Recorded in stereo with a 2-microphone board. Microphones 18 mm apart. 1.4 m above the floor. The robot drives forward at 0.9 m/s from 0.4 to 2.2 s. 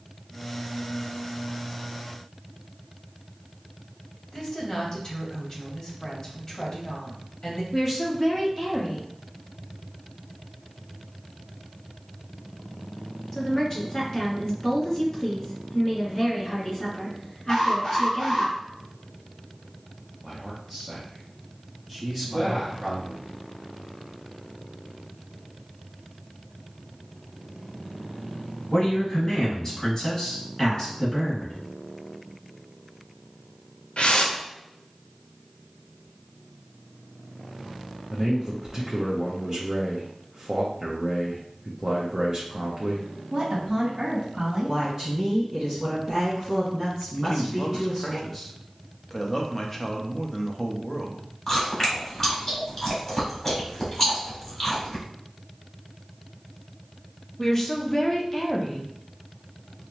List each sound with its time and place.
4.3 s a woman speaking: 30° left (ahead or behind), 1.7 m
7.7 s a woman speaking: 5° left (ahead or behind), 1.0 m
13.3 s a woman speaking: 35° left (ahead or behind), 2 m
17.5 s an alarm: 30° left (ahead or behind), 1.7 m
20.2 s a man speaking: centre (ahead or behind), 0.9 m
21.9 s a man speaking: 10° left (ahead or behind), 1.0 m
28.7 s a woman speaking: 30° left (ahead or behind), 1.9 m
34.0 s a whoosh: 70° left (ahead or behind), 0.7 m
38.1 s a man speaking: 25° right (ahead or behind), 0.7 m
43.3 s a woman speaking: 50° right (ahead or behind), 1.2 m
44.7 s a woman speaking: 15° right (ahead or behind), 1.7 m
47.2 s a man speaking: 15° left (ahead or behind), 0.8 m
51.5 s chewing: 15° left (ahead or behind), 1.5 m
57.4 s a woman speaking: 20° left (ahead or behind), 0.7 m